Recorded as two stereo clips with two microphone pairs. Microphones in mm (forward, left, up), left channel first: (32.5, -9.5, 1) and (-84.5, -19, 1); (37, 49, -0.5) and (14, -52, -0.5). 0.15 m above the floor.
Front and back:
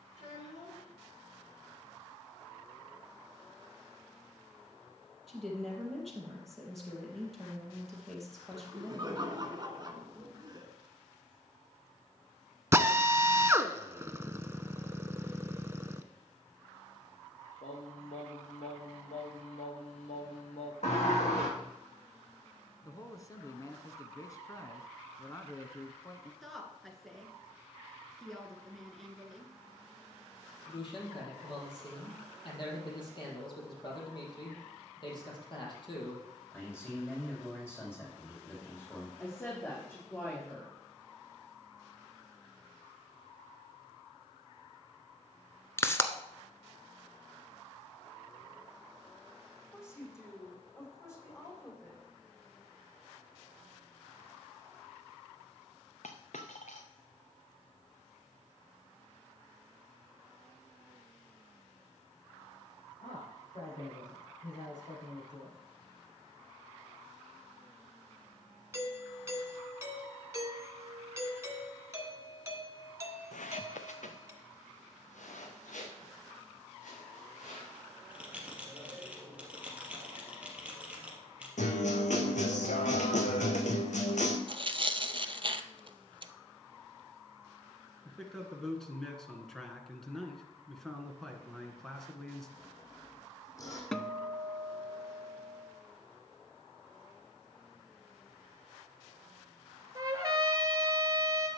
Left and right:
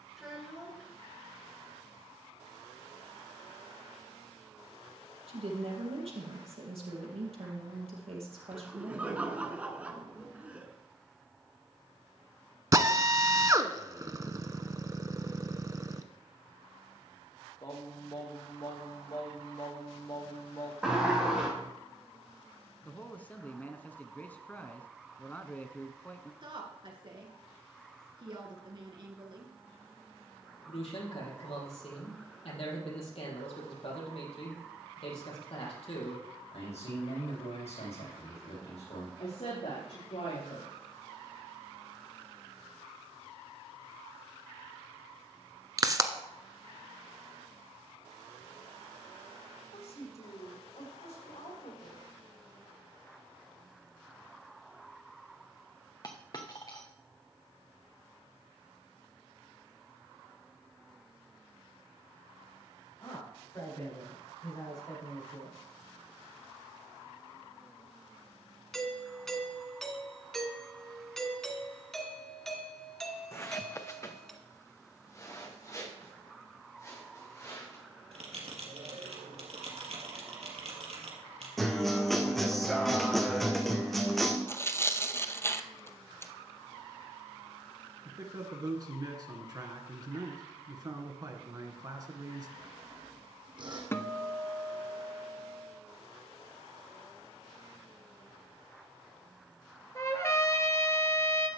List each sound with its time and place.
0.1 s a child speaking: 15° right, 6 m
5.3 s a woman speaking: 85° right, 4 m
8.5 s laughter: 170° right, 1.7 m
12.7 s a drill: 125° right, 0.7 m
17.6 s singing: 25° left, 2 m
20.8 s a sliding door: 20° right, 4.5 m
22.8 s a man speaking: 25° left, 1.1 m
26.4 s a woman speaking: 85° right, 2.5 m
30.7 s a man speaking: 55° left, 5 m
36.5 s a man speaking: 75° left, 7 m
39.2 s a woman speaking: 70° left, 5 m
45.8 s a pop: 60° right, 0.9 m
49.7 s a woman speaking: 70° left, 7.5 m
56.0 s a dropped coin: 25° left, 1.7 m
63.0 s a man speaking: 25° left, 7 m
68.7 s a doorbell: 160° left, 1.8 m
73.3 s footsteps: 10° left, 0.7 m; by 77.8 s 15° left, 6.5 m
78.1 s a bell: 95° right, 3.5 m
81.6 s a guitar: 10° right, 1.9 m
84.5 s tearing paper: 145° left, 0.7 m
88.0 s a man speaking: 80° right, 1.8 m
92.6 s sawing: 60° right, 3 m
93.9 s a guitar: 90° left, 0.6 m
100.0 s a trumpet: 130° left, 1.5 m